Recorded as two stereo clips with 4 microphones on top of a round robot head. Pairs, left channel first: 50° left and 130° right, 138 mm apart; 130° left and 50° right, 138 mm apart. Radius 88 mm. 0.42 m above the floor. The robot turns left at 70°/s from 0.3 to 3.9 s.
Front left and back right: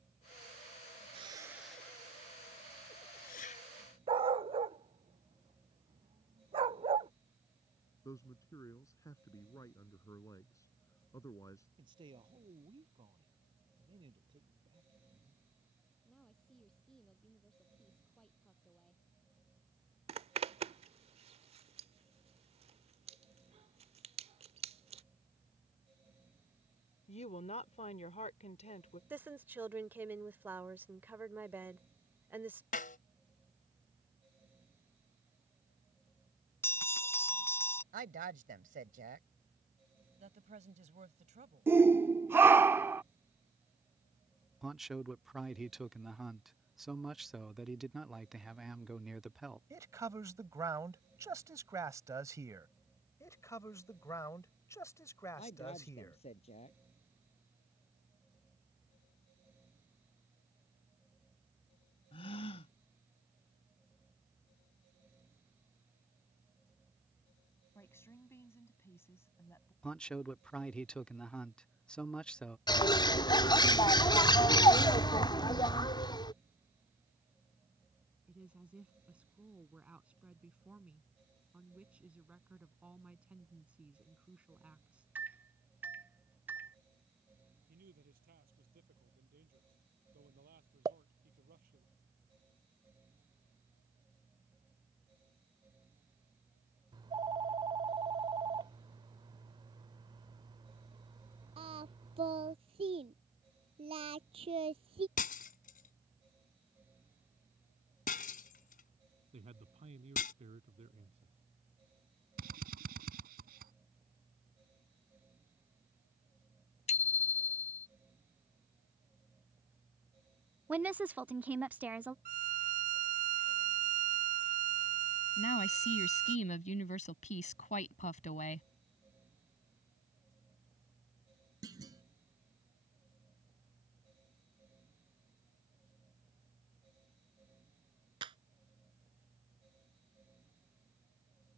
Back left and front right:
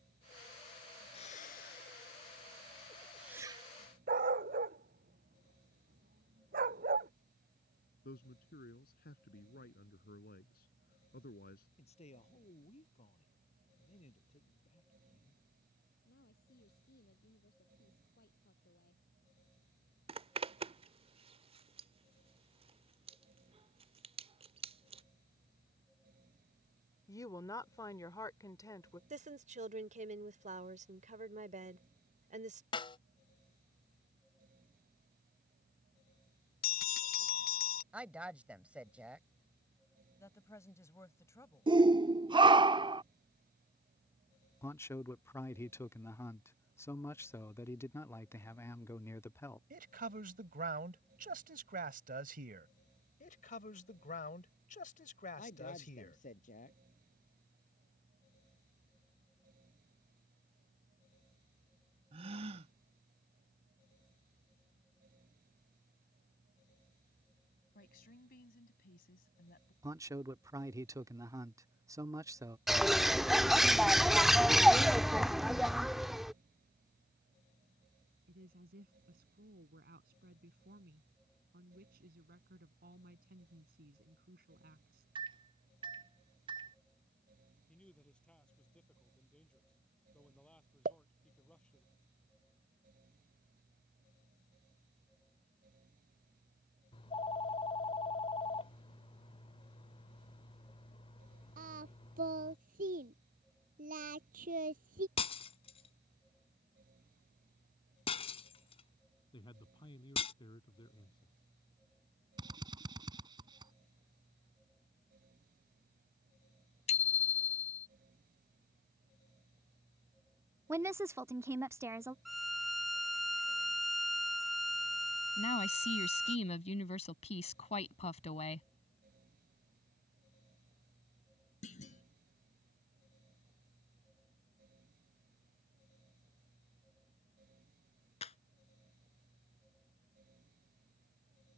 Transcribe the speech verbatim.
Those materials have to be right under her legs. Otherwise, you can stay a whole week on it. They need to take me back again. Now I see your scheme of universal peace quite tucked away. You will not find your heart content with... Sisson's children came in with flowers and covered my bed, and this... I dodged them, said Jack. That the present is worth the trouble. Quant showed what pride he took in the hunt, so much so that he did not like to have Am go near the pelt. It covers the ground just as grass does here. It covers the ground just as grass I does here. I dodged them, said Jack. Break string beans into pieces and let the... Quant showed what pride he took in the hunt, so much so... It is as if a scroll were outspread before me, on which is a record of all my tendencies and crucial acts. He knew that his task was difficult and dangerous, though in the last resort he could rush the... Apple Latracy. They had the pioneer spirit of their ancestors. When Missus Fulton came upstairs... Now I see your scheme of universal peace quite puffed away.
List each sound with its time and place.
1.1 s a whoosh: straight behind; by 3.7 s straight ahead
4.1 s a dog barking: 75° right
8.1 s a man speaking: 120° left
11.8 s a man speaking: 175° left
16.1 s a woman speaking: 135° left
20.1 s a zipper: 90° right
27.1 s a woman speaking: 70° left
29.1 s a woman speaking: 55° right
32.7 s a snare drum: 75° left
36.6 s a bell: 125° left
37.9 s a woman speaking: 130° right
40.2 s a woman speaking: 160° right
41.7 s a shout: 65° right
44.6 s a man speaking: 145° left
49.7 s a man speaking: 60° right
53.2 s a man speaking: 120° left
55.4 s a woman speaking: 100° left
62.1 s a gasp: straight ahead
67.8 s a woman speaking: 125° left
69.8 s a man speaking: 25° right
72.7 s a bird: 35° left
78.3 s a woman speaking: 45° right
85.2 s a microwave: 60° right
87.7 s a man speaking: 145° right
90.8 s a pop: 65° right
96.9 s a phone ringing: 175° left
101.6 s singing: 80° right
105.2 s breaking glass: 80° left
109.3 s a man speaking: 175° right
112.4 s a drill: 110° right
116.9 s a bicycle bell: 90° left
120.7 s a woman speaking: 75° right
122.2 s a violin: 140° right
125.4 s a woman speaking: 85° left
131.6 s a clunk: 165° left
138.2 s a clap: 175° left